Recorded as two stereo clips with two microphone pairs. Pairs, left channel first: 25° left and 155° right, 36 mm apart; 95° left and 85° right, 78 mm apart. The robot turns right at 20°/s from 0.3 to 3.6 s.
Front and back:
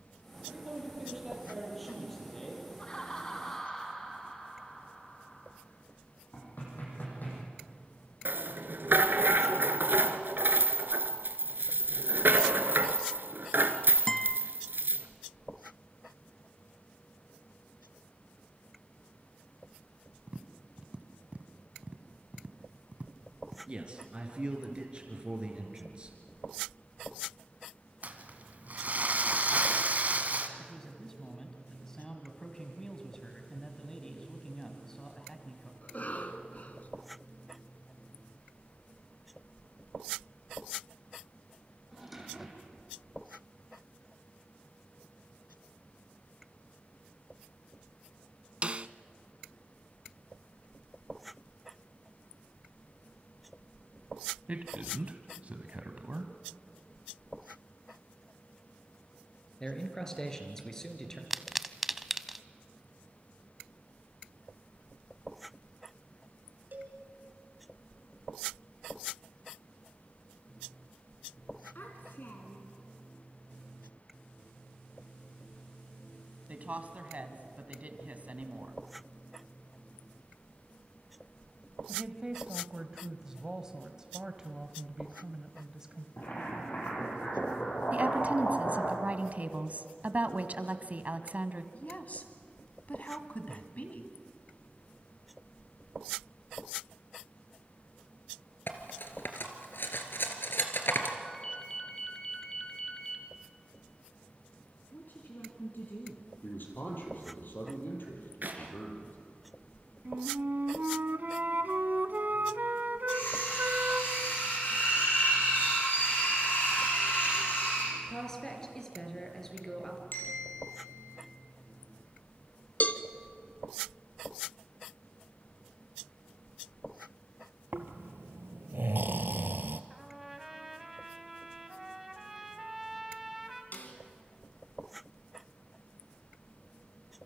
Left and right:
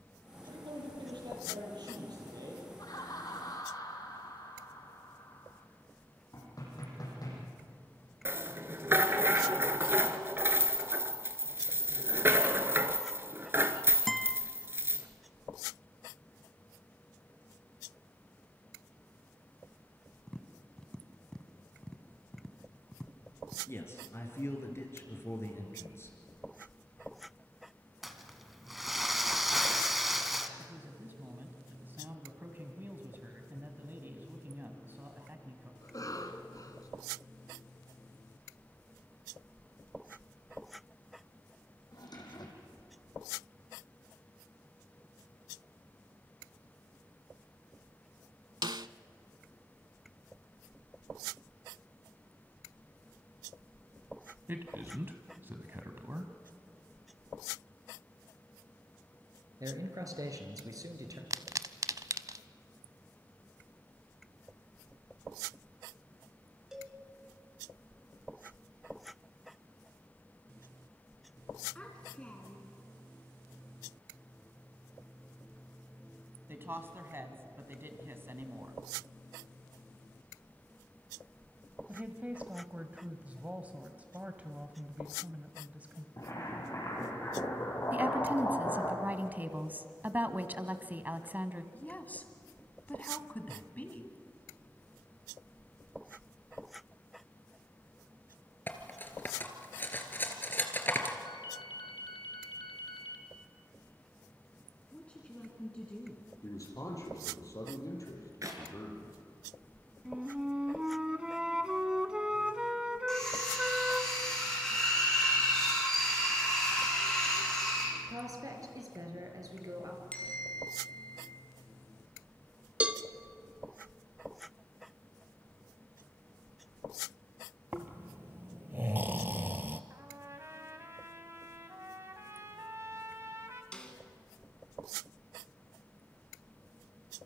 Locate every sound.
0.5 s a man speaking: 90° right, 8.5 m; by 2.6 s 45° right, 8.5 m
2.8 s laughter: 90° left, 2.5 m; by 5.7 s 105° left, 2.5 m
6.3 s knocking: 60° left, 9.5 m
8.2 s a rattle: 145° right, 1.5 m
14.1 s a guitar: 15° left, 0.7 m
20.3 s tapping: 170° left, 1.5 m
23.7 s a man speaking: 150° left, 3.5 m
28.0 s crumpling: 175° right, 1.8 m
30.6 s a man speaking: 40° right, 2.0 m
35.8 s a cough: 65° left, 2 m
41.9 s a drawer: 125° left, 4 m
48.6 s a snare drum: 105° right, 0.5 m
54.5 s a man speaking: 135° right, 1.3 m
59.6 s a man speaking: 45° right, 3.5 m
61.3 s a pop: 70° right, 0.7 m
66.7 s a cowbell: 165° right, 3 m
71.8 s a child speaking: 25° left, 1.7 m
76.5 s a woman speaking: 135° right, 2 m
81.9 s a woman speaking: 120° right, 1.3 m
86.2 s boiling: 50° left, 6 m
87.9 s a woman speaking: 145° right, 1.3 m
91.7 s a woman speaking: 35° left, 2 m
98.7 s cutlery clinking: 30° left, 2 m
101.2 s a ringtone: 100° left, 2 m
104.9 s a woman speaking: 20° left, 2.5 m
106.4 s a man speaking: 50° left, 5.5 m
108.4 s a clap: 125° right, 3.5 m
110.0 s a flute: 165° right, 1.2 m
113.1 s cutlery clinking: 10° left, 9.5 m
118.0 s a woman speaking: 45° right, 4.5 m
120.1 s a bell: 20° left, 4 m
122.8 s a cowbell: 10° right, 1.2 m
127.7 s snoring: 150° right, 1.1 m
129.9 s a trumpet: 75° right, 1.8 m
133.7 s a snare drum: 20° left, 2.5 m